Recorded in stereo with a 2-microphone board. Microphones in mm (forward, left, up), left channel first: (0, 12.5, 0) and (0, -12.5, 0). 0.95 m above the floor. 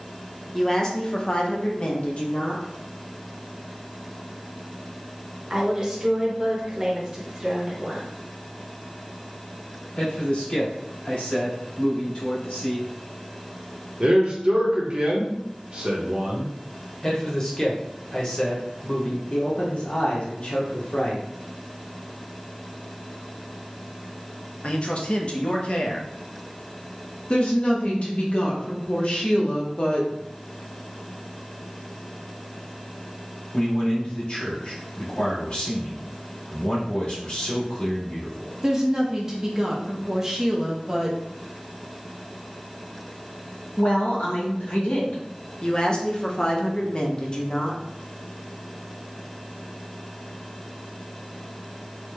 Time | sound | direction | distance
0.5 | a woman speaking | 15° left (ahead or behind) | 0.6 m
5.5 | a woman speaking | 25° right (ahead or behind) | 0.8 m
10.0 | a man speaking | 45° left (ahead or behind) | 1.5 m
14.0 | a man speaking | 40° right (ahead or behind) | 0.8 m
17.0 | a man speaking | 25° left (ahead or behind) | 0.9 m
19.3 | a man speaking | 40° left (ahead or behind) | 0.6 m
24.6 | a man speaking | 40° left (ahead or behind) | 0.6 m
27.3 | a woman speaking | 40° left (ahead or behind) | 0.8 m
33.5 | a man speaking | 40° left (ahead or behind) | 1.3 m
38.6 | a woman speaking | 20° right (ahead or behind) | 0.6 m
43.8 | a woman speaking | 65° left (ahead or behind) | 1.6 m
45.6 | a woman speaking | 30° left (ahead or behind) | 0.6 m